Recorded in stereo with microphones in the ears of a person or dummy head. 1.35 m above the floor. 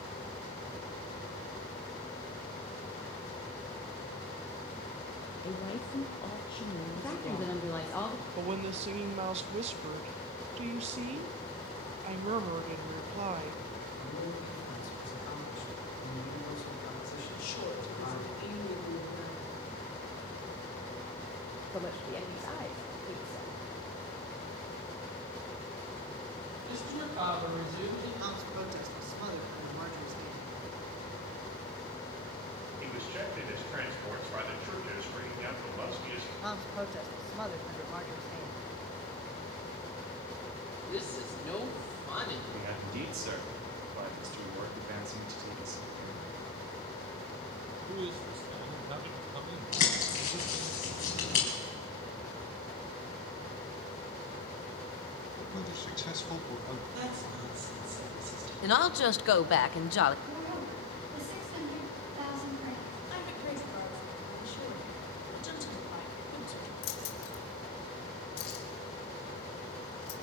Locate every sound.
5.4 s a woman speaking: 25° left (ahead or behind), 0.6 m
7.0 s a woman speaking: 15° left (ahead or behind), 1.0 m
8.4 s a woman speaking: 35° right (ahead or behind), 0.8 m
13.9 s a man speaking: 65° left (ahead or behind), 7 m
17.3 s a woman speaking: 80° left, 4.5 m
21.7 s a woman speaking: 15° left (ahead or behind), 0.9 m
26.6 s a woman speaking: 40° right (ahead or behind), 8.5 m
28.2 s a man speaking: 80° right, 2.5 m
32.8 s a man speaking: 15° right (ahead or behind), 5.5 m
36.4 s a man speaking: centre (ahead or behind), 1.2 m
40.9 s a woman speaking: 10° left (ahead or behind), 3.5 m
42.5 s a man speaking: 55° right (ahead or behind), 2.0 m
47.9 s a man speaking: 30° right (ahead or behind), 1.1 m
49.7 s a bird: 40° left (ahead or behind), 3.5 m
55.4 s a man speaking: 30° left (ahead or behind), 1.4 m
56.9 s a woman speaking: 75° right (ahead or behind), 6 m
58.6 s a woman speaking: 70° left (ahead or behind), 0.7 m
60.2 s a woman speaking: 35° right (ahead or behind), 6.5 m
63.1 s a woman speaking: 80° left, 5 m
66.8 s keys jangling: 75° left (ahead or behind), 2.5 m